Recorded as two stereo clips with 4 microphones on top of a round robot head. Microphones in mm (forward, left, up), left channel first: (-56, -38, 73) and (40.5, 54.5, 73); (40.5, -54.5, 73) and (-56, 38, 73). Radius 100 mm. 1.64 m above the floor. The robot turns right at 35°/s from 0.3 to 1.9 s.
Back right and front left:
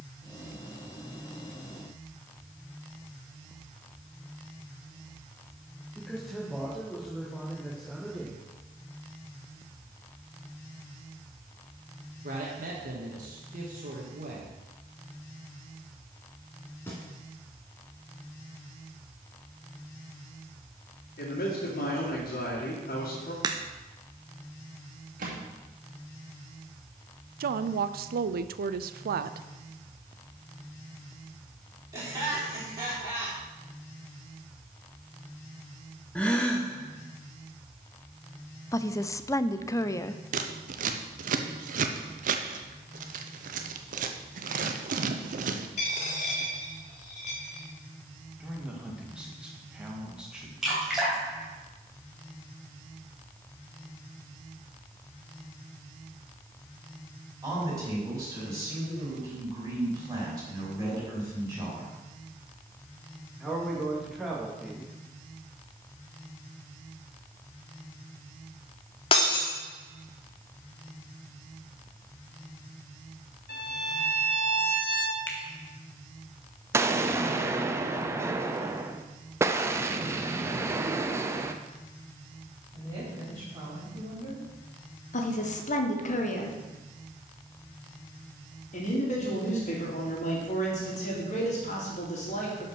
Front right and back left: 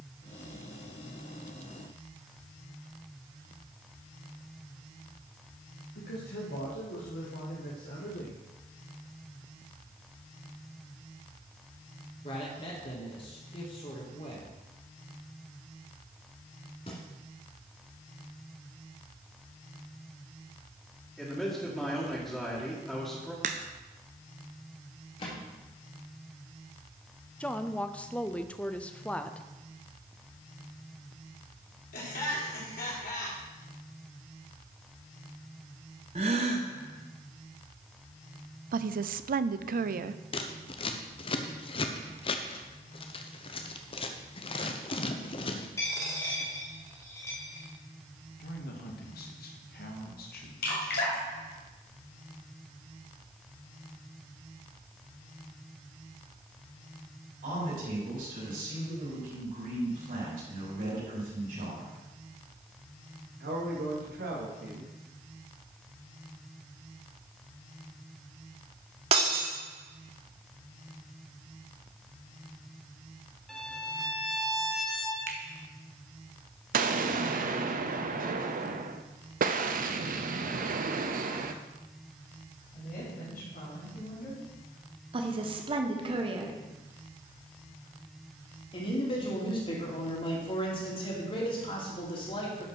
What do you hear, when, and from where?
6.0 s a man speaking: 50° right, 1.5 m
12.2 s a man speaking: 10° left, 1.6 m
16.9 s a thud: 65° right, 1.8 m
21.2 s a man speaking: 130° right, 2 m
23.4 s a crack: 100° left, 0.6 m
25.2 s a microwave: 10° left, 2.5 m
27.4 s a woman speaking: 40° left, 0.6 m
31.9 s laughter: 25° right, 4.5 m
36.1 s a gasp: 145° left, 0.7 m
38.7 s a woman speaking: 155° left, 0.5 m
40.3 s scissors: 10° left, 0.7 m
45.8 s a dropped coin: 105° right, 1.3 m
48.4 s a man speaking: 40° right, 1.9 m
50.6 s dripping: 45° right, 3 m
57.4 s a man speaking: 110° left, 6 m
63.4 s a man speaking: 135° left, 2.0 m
69.1 s breaking glass: 175° left, 1.6 m
73.5 s a violin: 130° right, 1.3 m
75.3 s a finger snap: 150° left, 0.9 m
76.7 s an explosion: 115° left, 0.8 m
82.7 s a woman speaking: 15° right, 4 m
85.1 s a woman speaking: 170° right, 1.3 m
88.7 s a man speaking: 95° right, 2.5 m